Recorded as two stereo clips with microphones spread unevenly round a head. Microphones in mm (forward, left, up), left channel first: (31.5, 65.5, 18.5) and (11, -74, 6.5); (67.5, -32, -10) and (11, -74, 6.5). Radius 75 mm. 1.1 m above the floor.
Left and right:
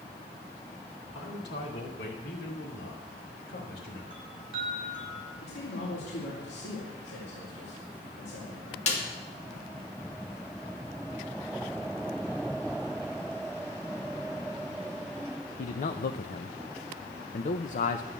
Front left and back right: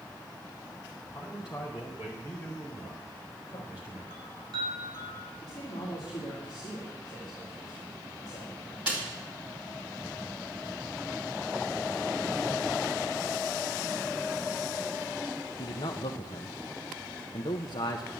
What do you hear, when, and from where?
1.1 s a man speaking: 100° left, 2 m; by 4.0 s 105° left, 4 m
4.1 s a chime: 160° right, 4.5 m
5.4 s a man speaking: 85° left, 3 m
8.9 s a snare drum: 130° left, 2.5 m
15.6 s a man speaking: 45° left, 0.7 m